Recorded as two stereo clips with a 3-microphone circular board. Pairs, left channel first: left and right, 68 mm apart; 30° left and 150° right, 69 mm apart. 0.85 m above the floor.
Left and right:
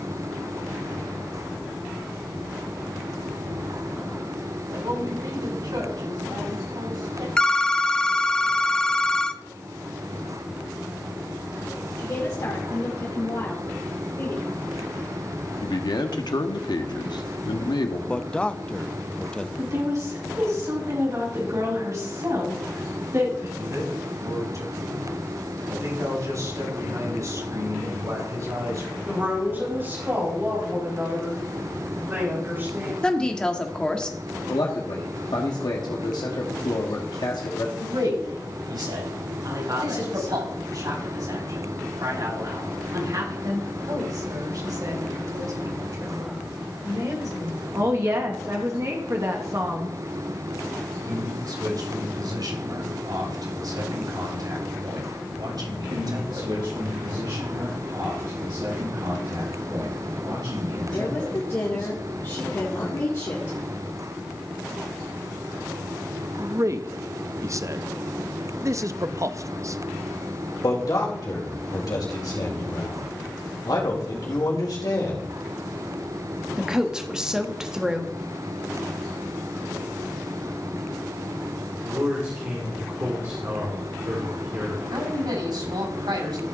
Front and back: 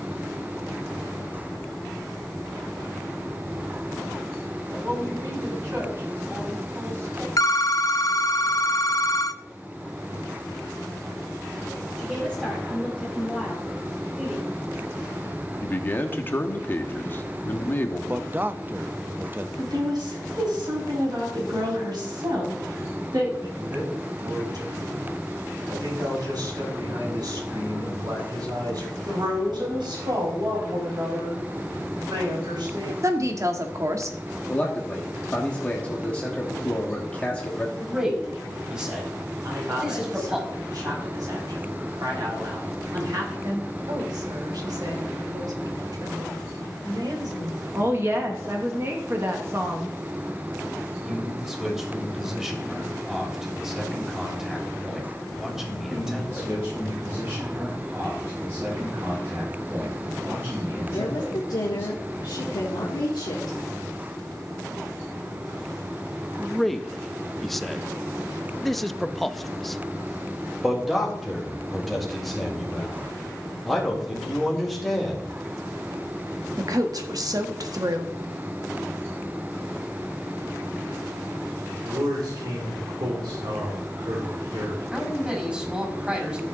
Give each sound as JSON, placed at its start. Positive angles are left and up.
{"t": 4.7, "sound": "a woman speaking", "azimuth_deg": -100, "distance_m": 5.0}
{"t": 7.4, "sound": "a phone ringing", "azimuth_deg": 15, "distance_m": 0.5}
{"t": 12.0, "sound": "a woman speaking", "azimuth_deg": 130, "distance_m": 3.0}
{"t": 15.6, "sound": "a man speaking", "azimuth_deg": 90, "distance_m": 1.1}
{"t": 18.1, "sound": "a man speaking", "azimuth_deg": 160, "distance_m": 0.6}
{"t": 19.6, "sound": "a woman speaking", "azimuth_deg": -135, "distance_m": 4.5}
{"t": 23.4, "sound": "a man speaking", "azimuth_deg": -130, "distance_m": 6.5}
{"t": 29.1, "sound": "a woman speaking", "azimuth_deg": -150, "distance_m": 4.0}
{"t": 33.0, "sound": "a woman speaking", "azimuth_deg": 165, "distance_m": 1.4}
{"t": 34.5, "sound": "a man speaking", "azimuth_deg": 100, "distance_m": 1.4}
{"t": 37.8, "sound": "a man speaking", "azimuth_deg": -75, "distance_m": 5.0}
{"t": 39.4, "sound": "a man speaking", "azimuth_deg": -115, "distance_m": 6.0}
{"t": 43.4, "sound": "a woman speaking", "azimuth_deg": -125, "distance_m": 3.0}
{"t": 47.7, "sound": "a woman speaking", "azimuth_deg": -110, "distance_m": 1.3}
{"t": 51.0, "sound": "a man speaking", "azimuth_deg": -65, "distance_m": 3.0}
{"t": 55.9, "sound": "a man speaking", "azimuth_deg": -95, "distance_m": 5.5}
{"t": 60.9, "sound": "a woman speaking", "azimuth_deg": 40, "distance_m": 1.9}
{"t": 66.4, "sound": "a man speaking", "azimuth_deg": -60, "distance_m": 0.6}
{"t": 70.6, "sound": "a man speaking", "azimuth_deg": 120, "distance_m": 3.5}
{"t": 76.6, "sound": "a woman speaking", "azimuth_deg": -170, "distance_m": 1.3}
{"t": 81.8, "sound": "a man speaking", "azimuth_deg": -145, "distance_m": 2.5}
{"t": 84.9, "sound": "a man speaking", "azimuth_deg": -80, "distance_m": 6.0}